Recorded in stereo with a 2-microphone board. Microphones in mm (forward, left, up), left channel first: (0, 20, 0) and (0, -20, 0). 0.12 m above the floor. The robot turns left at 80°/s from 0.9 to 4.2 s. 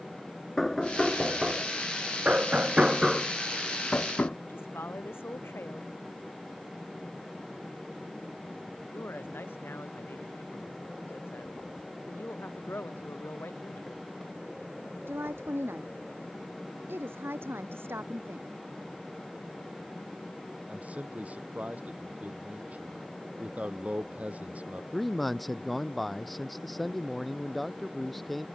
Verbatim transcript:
Just follow this little trail. You are as nice now as I needed to. You will have to grow into a real white rooster. July twenty-ninth. It is high time to stop and think. I'm simply surprised at your good nature with our low peasants. Three months had gone by since the Sunday morning when Doctor Bruce came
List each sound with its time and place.
0.6 s knocking: 5° left (ahead or behind); by 4.4 s 40° left (ahead or behind)
4.5 s a woman speaking: 75° left (ahead or behind)
8.9 s a man speaking: 70° left (ahead or behind)
15.1 s a woman speaking: 75° right (ahead or behind)
20.7 s a man speaking: 40° right (ahead or behind)
24.9 s a man speaking: centre (ahead or behind)